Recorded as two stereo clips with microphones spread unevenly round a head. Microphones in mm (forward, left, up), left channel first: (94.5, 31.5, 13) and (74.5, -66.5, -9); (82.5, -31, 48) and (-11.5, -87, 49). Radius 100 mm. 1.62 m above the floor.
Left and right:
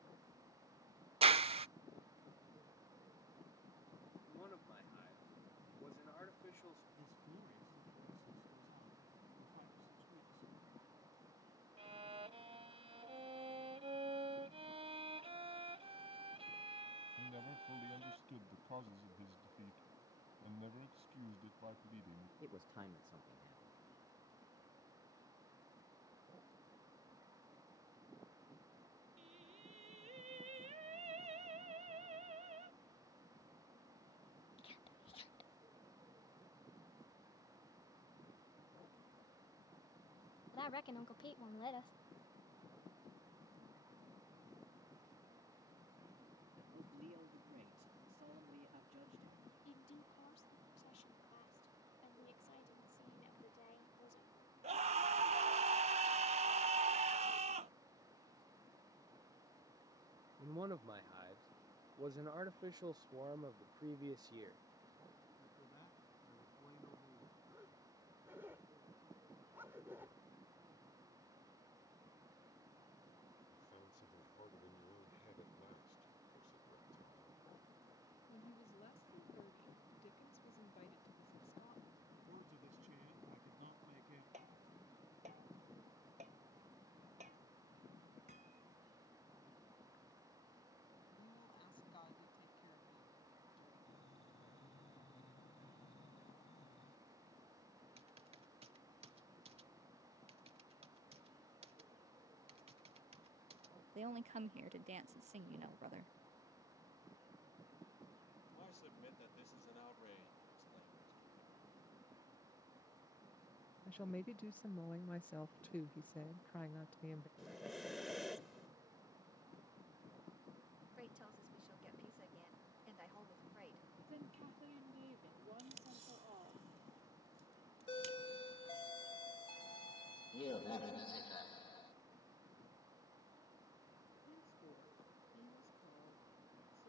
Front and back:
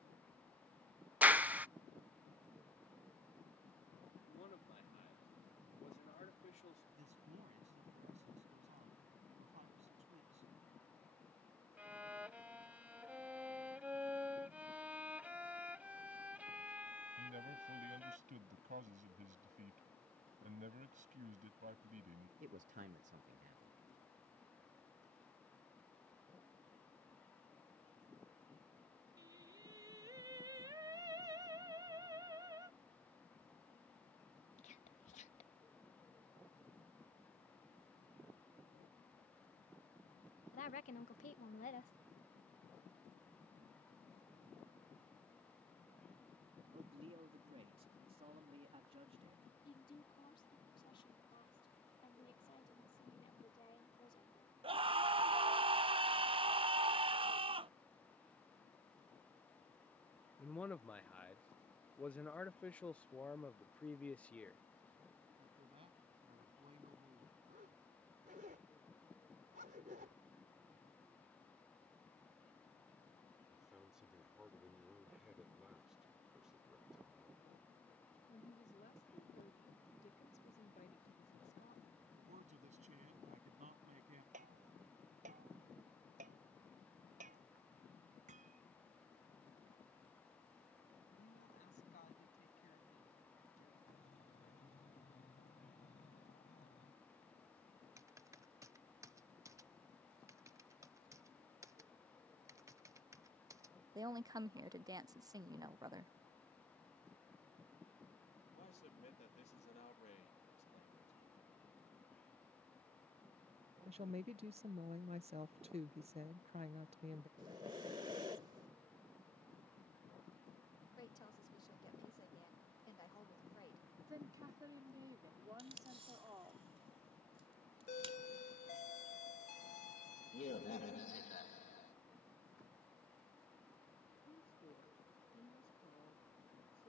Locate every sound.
1.2 s a clap: 75° right
4.2 s a man speaking: 15° left
7.0 s a man speaking: 135° right
11.8 s a violin: 70° right
17.2 s a man speaking: 165° right
22.4 s a man speaking: 175° right
29.2 s singing: 90° right
34.6 s whispering: 50° left
40.5 s a woman speaking: 45° left
46.7 s a man speaking: 120° right
49.6 s a woman speaking: 95° left
54.6 s a scream: 125° right
60.4 s a man speaking: 45° right
65.4 s a man speaking: 150° left
67.5 s a zipper: 175° left
73.5 s a man speaking: 125° left
78.3 s a woman speaking: 75° left
82.2 s a man speaking: 140° right
84.3 s tapping: 160° right
88.3 s hammering: 150° right
91.2 s a woman speaking: 45° left
93.8 s breathing: 65° left
98.0 s typing on a keyboard: 85° right
104.0 s a woman speaking: 95° right
108.5 s a man speaking: 70° left
113.8 s a woman speaking: 155° left
117.4 s breathing: 155° left
121.0 s a woman speaking: 20° right
124.0 s a woman speaking: 95° right
125.6 s tape being pulled: 125° right
127.9 s a doorbell: 40° left
134.2 s a woman speaking: 90° left